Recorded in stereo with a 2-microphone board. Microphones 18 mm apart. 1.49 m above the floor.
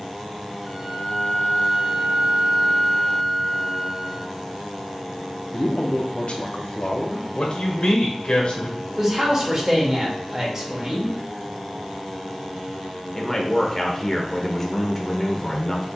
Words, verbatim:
You don't look much like a flower. What do you mean, Garrison? Whose house we're staying at, I explained. It might work out here, where there was room to maneuver and nothing.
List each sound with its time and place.
0.7 s a flute: 5° left (ahead or behind), 0.9 m
5.5 s a man speaking: 65° left (ahead or behind), 0.8 m
7.3 s a man speaking: 70° left (ahead or behind), 1.7 m
9.0 s a man speaking: 30° right (ahead or behind), 1.9 m
13.1 s a man speaking: 15° left (ahead or behind), 0.9 m